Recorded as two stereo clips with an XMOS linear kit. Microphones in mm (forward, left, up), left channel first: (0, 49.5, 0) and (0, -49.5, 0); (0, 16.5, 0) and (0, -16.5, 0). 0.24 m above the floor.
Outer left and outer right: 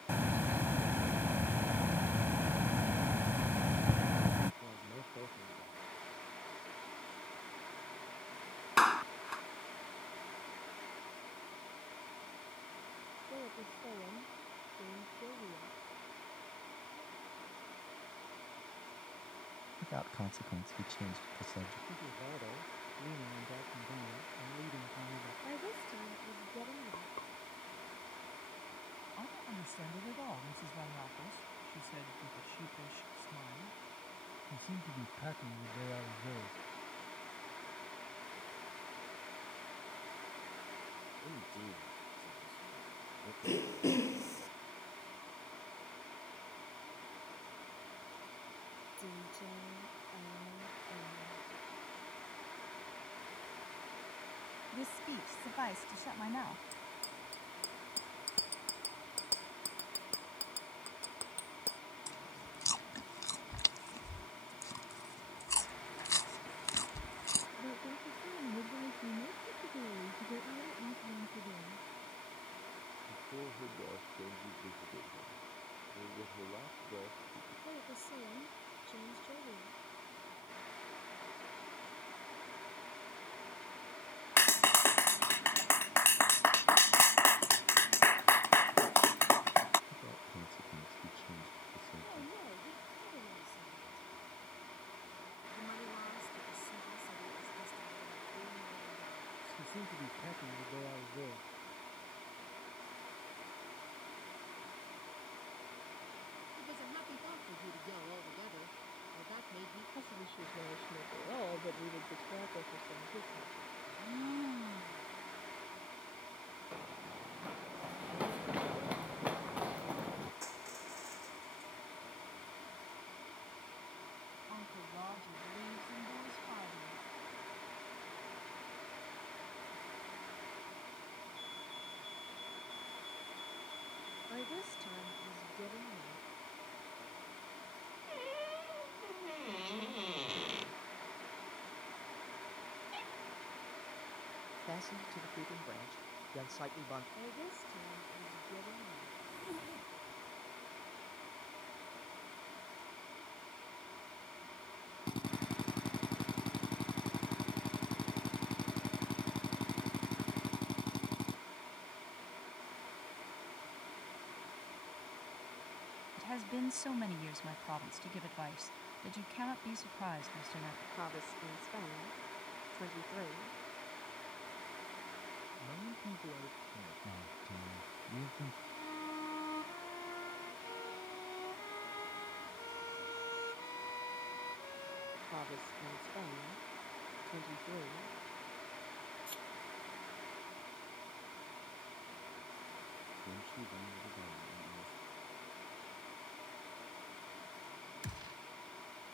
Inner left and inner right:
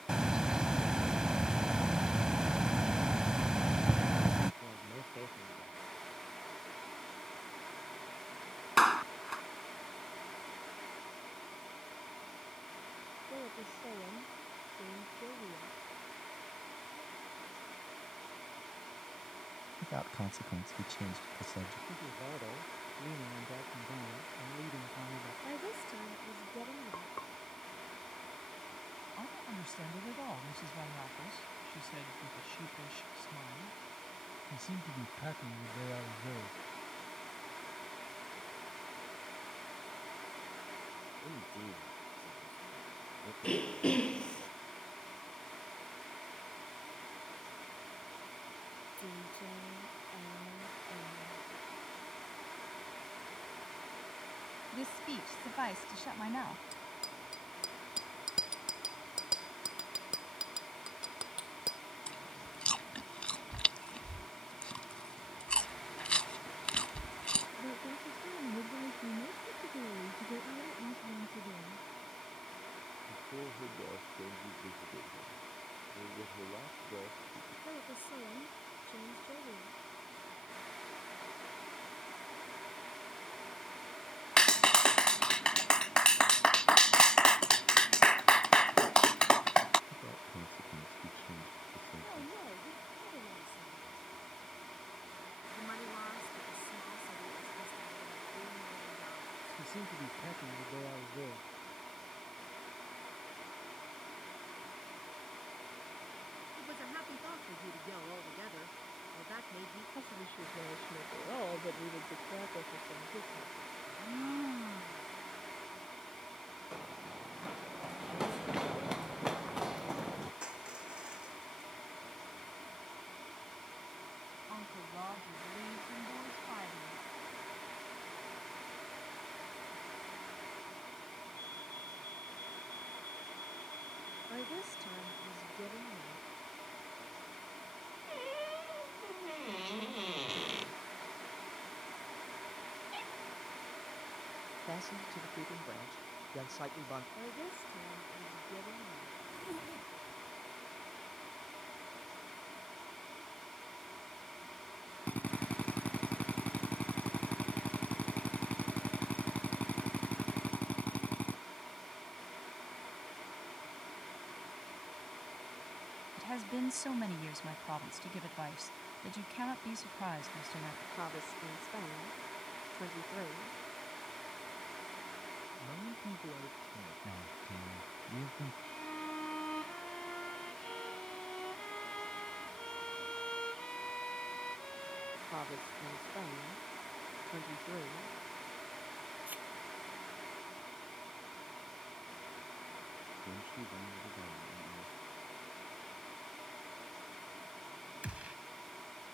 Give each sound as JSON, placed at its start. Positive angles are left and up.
{"t": 0.1, "sound": "a hiss", "side_deg": -20}
{"t": 4.6, "sound": "a man speaking", "side_deg": 30}
{"t": 8.8, "sound": "a clap", "side_deg": 0}
{"t": 13.3, "sound": "a woman speaking", "side_deg": -15}
{"t": 19.8, "sound": "a man speaking", "side_deg": 10}
{"t": 21.9, "sound": "a man speaking", "side_deg": -85}
{"t": 25.4, "sound": "a woman speaking", "side_deg": 10}
{"t": 26.9, "sound": "frying", "side_deg": 85}
{"t": 29.2, "sound": "a woman speaking", "side_deg": 20}
{"t": 34.5, "sound": "a man speaking", "side_deg": 15}
{"t": 41.2, "sound": "a man speaking", "side_deg": 60}
{"t": 43.4, "sound": "throat clearing", "side_deg": 30}
{"t": 49.0, "sound": "a woman speaking", "side_deg": 40}
{"t": 54.7, "sound": "a woman speaking", "side_deg": 25}
{"t": 56.7, "sound": "a bicycle bell", "side_deg": -20}
{"t": 62.1, "sound": "chewing", "side_deg": 30}
{"t": 67.6, "sound": "a woman speaking", "side_deg": 15}
{"t": 73.1, "sound": "a man speaking", "side_deg": 0}
{"t": 77.7, "sound": "a woman speaking", "side_deg": 65}
{"t": 84.4, "sound": "a clap", "side_deg": 25}
{"t": 89.9, "sound": "a man speaking", "side_deg": 55}
{"t": 92.0, "sound": "a woman speaking", "side_deg": 75}
{"t": 95.6, "sound": "a woman speaking", "side_deg": 60}
{"t": 99.6, "sound": "a man speaking", "side_deg": 15}
{"t": 106.6, "sound": "a woman speaking", "side_deg": -55}
{"t": 110.0, "sound": "a woman speaking", "side_deg": 50}
{"t": 113.9, "sound": "a blender", "side_deg": -55}
{"t": 116.7, "sound": "running footsteps", "side_deg": -10}
{"t": 120.4, "sound": "crushing", "side_deg": -25}
{"t": 124.5, "sound": "a woman speaking", "side_deg": -50}
{"t": 131.3, "sound": "a fire alarm", "side_deg": 75}
{"t": 134.3, "sound": "a woman speaking", "side_deg": 5}
{"t": 138.1, "sound": "a squeak", "side_deg": -5}
{"t": 144.7, "sound": "a man speaking", "side_deg": 0}
{"t": 147.2, "sound": "a woman speaking", "side_deg": 75}
{"t": 149.2, "sound": "a zipper", "side_deg": -5}
{"t": 155.1, "sound": "a drill", "side_deg": 55}
{"t": 166.2, "sound": "a woman speaking", "side_deg": -5}
{"t": 170.9, "sound": "a woman speaking", "side_deg": 5}
{"t": 175.6, "sound": "a man speaking", "side_deg": 0}
{"t": 177.0, "sound": "a man speaking", "side_deg": 45}
{"t": 178.6, "sound": "a violin", "side_deg": 35}
{"t": 185.3, "sound": "a woman speaking", "side_deg": -55}
{"t": 189.3, "sound": "a thud", "side_deg": -55}
{"t": 193.2, "sound": "a man speaking", "side_deg": -55}
{"t": 198.0, "sound": "a gunshot", "side_deg": -45}